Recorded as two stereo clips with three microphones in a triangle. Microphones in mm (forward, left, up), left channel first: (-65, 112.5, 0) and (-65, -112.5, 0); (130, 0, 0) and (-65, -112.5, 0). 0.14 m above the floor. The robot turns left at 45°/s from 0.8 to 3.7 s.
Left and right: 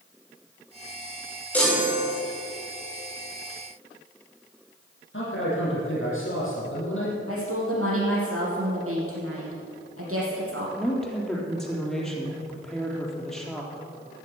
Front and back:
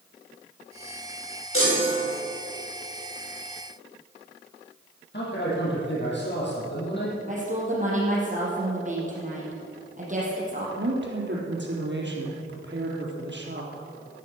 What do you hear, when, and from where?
1.5 s a chime: 5° left, 4.5 m; by 2.1 s 20° right, 4.5 m
5.1 s a man speaking: 65° left, 6 m
7.3 s a woman speaking: 95° right, 5 m
10.8 s a woman speaking: straight behind, 3.5 m